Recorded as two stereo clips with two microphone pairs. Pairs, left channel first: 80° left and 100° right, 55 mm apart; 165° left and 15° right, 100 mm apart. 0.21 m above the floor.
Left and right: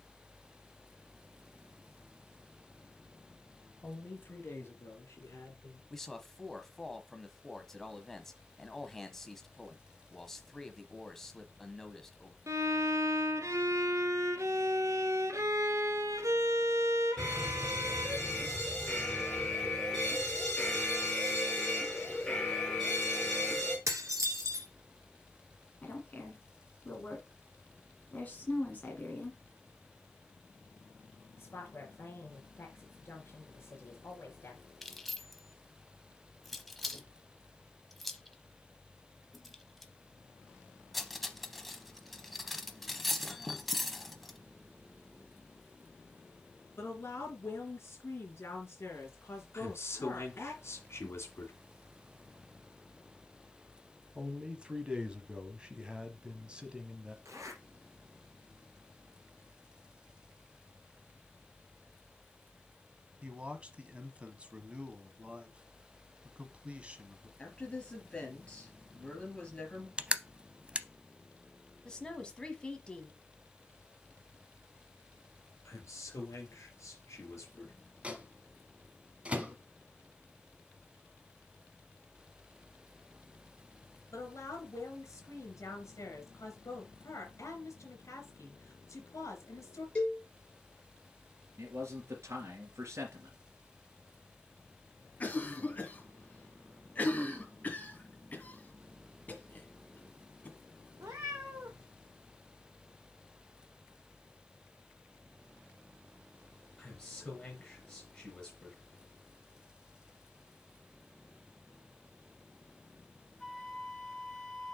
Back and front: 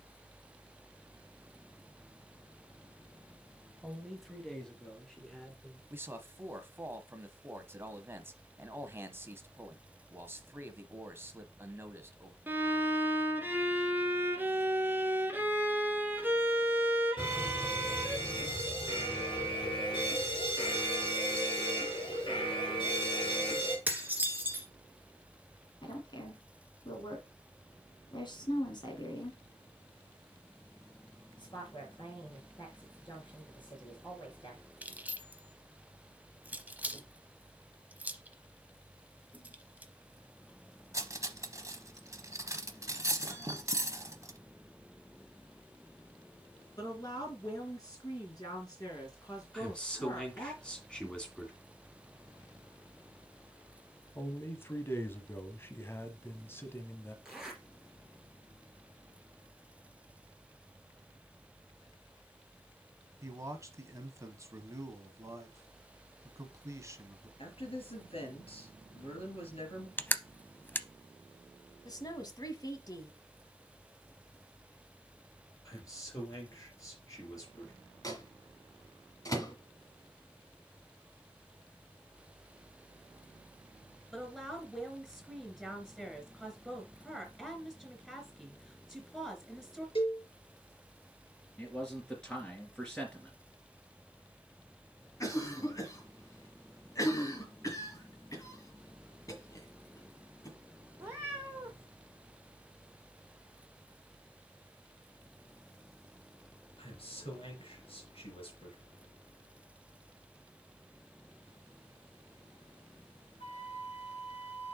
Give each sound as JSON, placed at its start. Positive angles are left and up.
{"t": 3.8, "sound": "a man speaking", "azimuth_deg": 70, "distance_m": 1.3}
{"t": 5.9, "sound": "a man speaking", "azimuth_deg": 10, "distance_m": 1.0}
{"t": 12.5, "sound": "a violin", "azimuth_deg": -85, "distance_m": 1.0}
{"t": 17.2, "sound": "a fire alarm", "azimuth_deg": 155, "distance_m": 3.5}
{"t": 23.9, "sound": "dishes clattering", "azimuth_deg": -85, "distance_m": 1.9}
{"t": 25.8, "sound": "a woman speaking", "azimuth_deg": 140, "distance_m": 2.0}
{"t": 31.4, "sound": "a woman speaking", "azimuth_deg": 130, "distance_m": 4.0}
{"t": 34.8, "sound": "keys jangling", "azimuth_deg": 0, "distance_m": 0.8}
{"t": 40.9, "sound": "cutlery clinking", "azimuth_deg": -5, "distance_m": 0.8}
{"t": 46.8, "sound": "a woman speaking", "azimuth_deg": 120, "distance_m": 3.5}
{"t": 49.5, "sound": "a man speaking", "azimuth_deg": 85, "distance_m": 2.5}
{"t": 54.1, "sound": "a man speaking", "azimuth_deg": -150, "distance_m": 1.1}
{"t": 57.2, "sound": "a zipper", "azimuth_deg": -100, "distance_m": 2.5}
{"t": 63.2, "sound": "a man speaking", "azimuth_deg": -45, "distance_m": 1.1}
{"t": 67.4, "sound": "a woman speaking", "azimuth_deg": 150, "distance_m": 4.0}
{"t": 70.0, "sound": "crushing", "azimuth_deg": -145, "distance_m": 0.5}
{"t": 71.8, "sound": "a woman speaking", "azimuth_deg": 150, "distance_m": 1.3}
{"t": 75.7, "sound": "a man speaking", "azimuth_deg": 110, "distance_m": 3.5}
{"t": 78.0, "sound": "a microwave", "azimuth_deg": -155, "distance_m": 1.4}
{"t": 84.1, "sound": "a woman speaking", "azimuth_deg": 75, "distance_m": 2.5}
{"t": 90.0, "sound": "a cowbell", "azimuth_deg": 145, "distance_m": 4.0}
{"t": 91.6, "sound": "a man speaking", "azimuth_deg": -115, "distance_m": 2.5}
{"t": 95.2, "sound": "a cough", "azimuth_deg": 125, "distance_m": 1.8}
{"t": 101.0, "sound": "a cat meowing", "azimuth_deg": -85, "distance_m": 2.5}
{"t": 106.8, "sound": "a man speaking", "azimuth_deg": 155, "distance_m": 3.5}
{"t": 113.4, "sound": "a flute", "azimuth_deg": 160, "distance_m": 1.2}